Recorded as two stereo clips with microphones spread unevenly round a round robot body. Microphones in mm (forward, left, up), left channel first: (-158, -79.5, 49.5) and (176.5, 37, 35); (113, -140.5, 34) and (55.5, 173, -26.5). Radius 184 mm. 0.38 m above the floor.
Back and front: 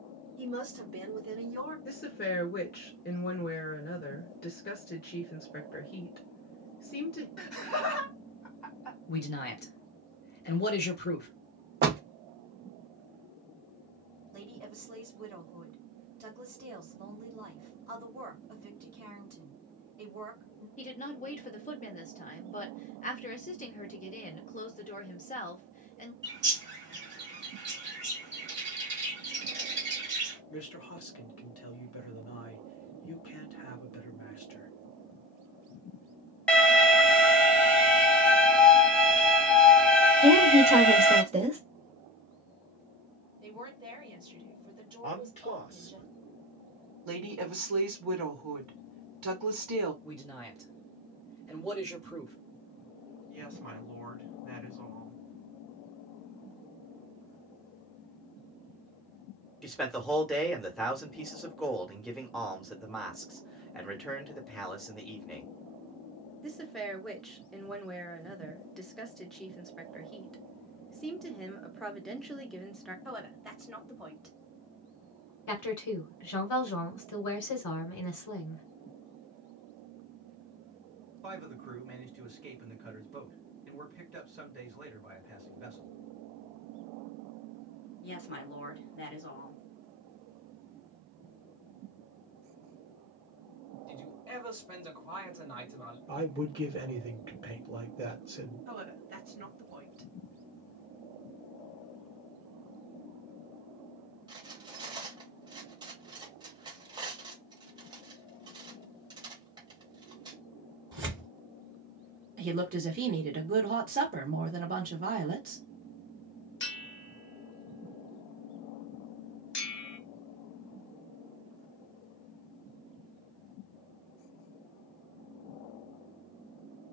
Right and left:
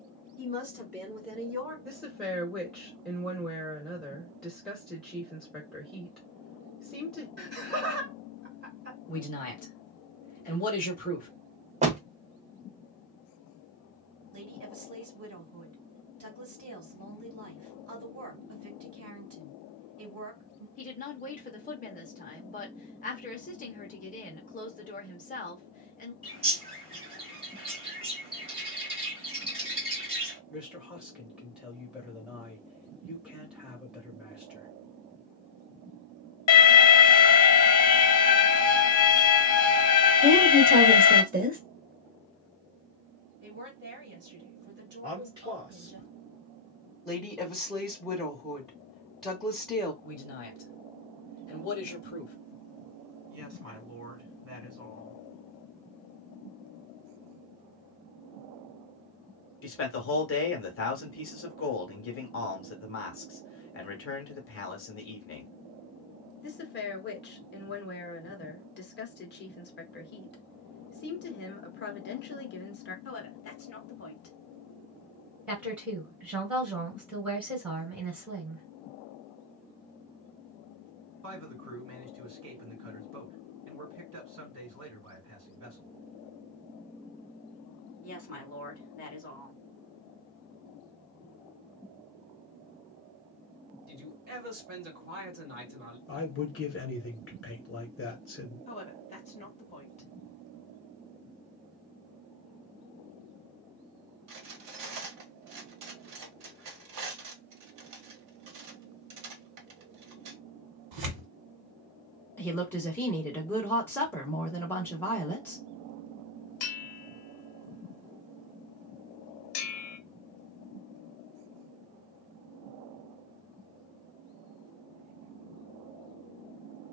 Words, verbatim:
He must have been within a yard. This affair which, in one way or another, disgusted Chief Inspector Heat, seemed to... We deny it. And what is your proof? Lady Eversley's widowhood. Douglas Dale's lonely life. Other work of Victor Carrington. A work... He did not wait for the footman this time, but, after assisting her to get in, closed the door himself, and... Mister Hoskin can tell you better than I. You can't have a better master. Can he tell himself this? They weren't there yesterday, for the door was open and just... Lady Eversley's widowhood. Douglas Dale. We deny it. And what is your proof? Yes, my lord, that is all. She spent the whole day and the thousand pieces of gold in giving alms at the masques, and returned to the palace in the evening. This affair which, in one way or another, disgusted Chief Inspector Heat, seemed to him a providentially given start. However, that's not the point. Chapter two. Jean Valjean still wears his arm in a sling. Five of the crew managed to escape in the cutter's boat, and were picked up some days later by a passing vessel. Yes, my lord, that is all. Did you ever spend a quieter night in our... I would give anything to paint like that, said... However, that's not the point. He looked as if he needed a good hot supper more than a bunch of violets.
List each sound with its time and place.
0.4 s a woman speaking: 65° left, 1.5 m; by 1.8 s 15° left, 1.8 m
1.9 s a woman speaking: 170° left, 0.9 m
7.4 s laughter: 110° left, 1.8 m
9.1 s a man speaking: 140° right, 0.9 m
11.8 s a door slam: 60° left, 0.6 m
14.3 s a woman speaking: 95° left, 1.8 m
20.8 s a woman speaking: 135° right, 0.8 m
26.2 s a bird: 55° left, 1.7 m
30.5 s a man speaking: 175° left, 1.1 m
36.5 s an alarm: 75° right, 0.7 m
40.2 s a woman speaking: 75° left, 1.1 m
43.4 s a woman speaking: 90° left, 1.9 m
45.0 s a man speaking: 140° left, 1.4 m
47.0 s a woman speaking: 20° left, 1.1 m
50.0 s a man speaking: 70° right, 1.0 m
53.3 s a woman speaking: 100° left, 1.7 m
59.6 s a man speaking: 70° right, 1.1 m
66.4 s a woman speaking: 65° right, 0.8 m
73.0 s a woman speaking: 65° right, 1.3 m
75.5 s a woman speaking: straight behind, 1.4 m
81.2 s a man speaking: 85° left, 1.8 m
88.0 s a woman speaking: 140° right, 1.1 m
93.9 s a man speaking: 85° left, 1.9 m
96.1 s a man speaking: 50° right, 1.6 m
98.7 s a woman speaking: 10° right, 1.4 m
104.3 s cutlery clinking: 95° left, 0.9 m
110.9 s tearing paper: 100° left, 1.2 m
112.4 s a woman speaking: 20° left, 0.8 m
116.6 s a bell: 100° right, 0.7 m